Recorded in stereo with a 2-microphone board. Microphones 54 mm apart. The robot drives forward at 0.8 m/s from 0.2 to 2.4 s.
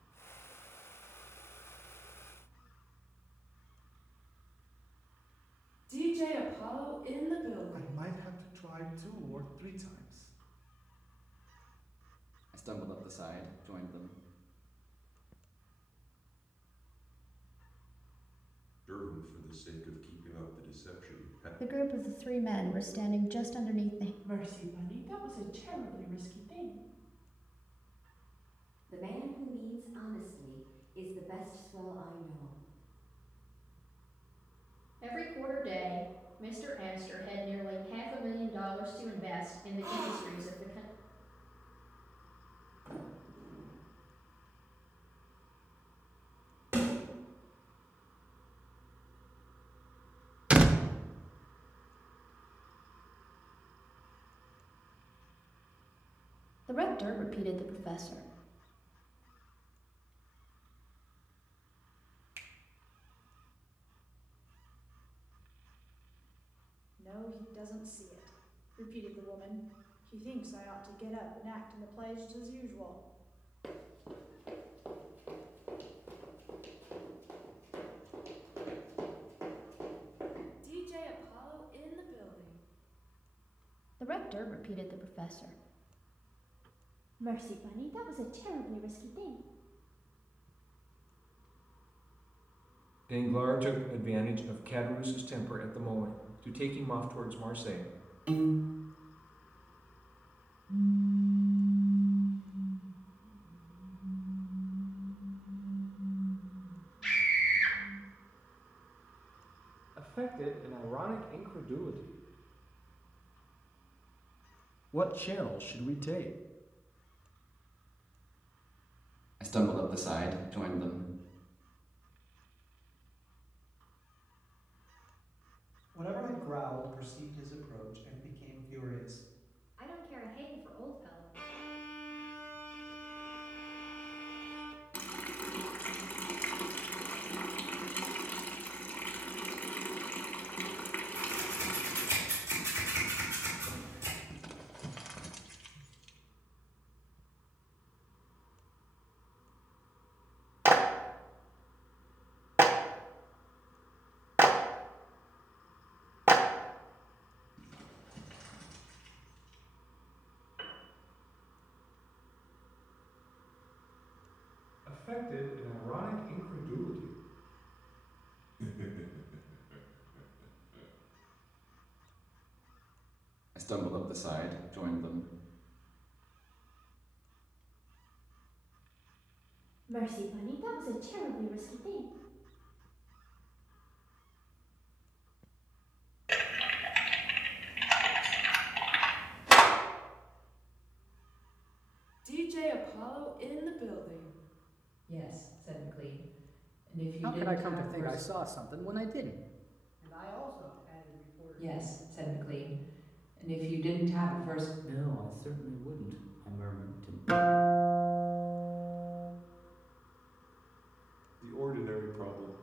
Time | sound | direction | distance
5.9 | a woman speaking | 55° right (ahead or behind) | 1.7 m
7.7 | a man speaking | 80° right | 1.3 m
12.5 | a man speaking | 60° right (ahead or behind) | 0.7 m
18.9 | a man speaking | 10° left (ahead or behind) | 3 m
21.6 | a woman speaking | 20° left (ahead or behind) | 0.6 m
24.2 | a woman speaking | 30° right (ahead or behind) | 3.5 m
28.9 | a woman speaking | 80° right | 1.9 m
35.0 | a woman speaking | 30° right (ahead or behind) | 1.4 m
39.8 | a gasp | 70° right (ahead or behind) | 0.8 m
42.9 | a sliding door | 50° right (ahead or behind) | 2.5 m
46.7 | a snare drum | 60° right (ahead or behind) | 3.5 m
50.5 | a door slam | 25° right (ahead or behind) | 0.5 m
56.7 | a woman speaking | 5° left (ahead or behind) | 1.3 m
62.4 | a finger snap | 50° right (ahead or behind) | 0.9 m
67.0 | a woman speaking | 25° right (ahead or behind) | 1.9 m
73.6 | running footsteps | 10° right (ahead or behind) | 2.5 m
80.6 | a woman speaking | 35° right (ahead or behind) | 1.5 m
84.0 | a woman speaking | 20° left (ahead or behind) | 0.7 m
87.2 | a woman speaking | 60° right (ahead or behind) | 0.6 m
93.1 | a man speaking | 30° right (ahead or behind) | 1.3 m
98.3 | a piano | 30° right (ahead or behind) | 0.8 m
100.7 | a pop | 10° right (ahead or behind) | 0.7 m
107.0 | a scream | 10° right (ahead or behind) | 4 m
110.0 | a man speaking | 25° right (ahead or behind) | 0.6 m
114.9 | a man speaking | 40° left (ahead or behind) | 0.7 m
119.4 | a man speaking | 20° right (ahead or behind) | 1.6 m
125.9 | a man speaking | 80° right | 3.5 m
129.8 | a woman speaking | 35° right (ahead or behind) | 1.5 m
131.3 | a violin | 20° left (ahead or behind) | 0.9 m
134.9 | a running tap | 30° left (ahead or behind) | 0.6 m
141.2 | scissors | 65° right (ahead or behind) | 3 m
144.3 | crumpling | 5° right (ahead or behind) | 0.8 m
150.7 | a clap | 45° right (ahead or behind) | 0.7 m
157.6 | crumpling | 5° left (ahead or behind) | 4 m
160.6 | a piano | 40° right (ahead or behind) | 1.6 m
164.8 | a man speaking | 35° right (ahead or behind) | 3.5 m
168.6 | laughter | 70° right (ahead or behind) | 1.7 m
173.6 | a man speaking | 65° right (ahead or behind) | 1.3 m
179.9 | a woman speaking | 50° right (ahead or behind) | 1.8 m
186.3 | typing on a keyboard | centre (ahead or behind) | 0.9 m
192.2 | a woman speaking | 20° right (ahead or behind) | 1.7 m
195.1 | a woman speaking | 35° right (ahead or behind) | 2.5 m
197.2 | a man speaking | 65° right (ahead or behind) | 0.6 m
200.0 | a man speaking | 40° right (ahead or behind) | 3.5 m
201.6 | a woman speaking | 30° right (ahead or behind) | 3.5 m
204.8 | a man speaking | 45° right (ahead or behind) | 1.7 m
207.3 | a guitar | 10° left (ahead or behind) | 1.1 m
211.4 | a man speaking | 70° right (ahead or behind) | 1.2 m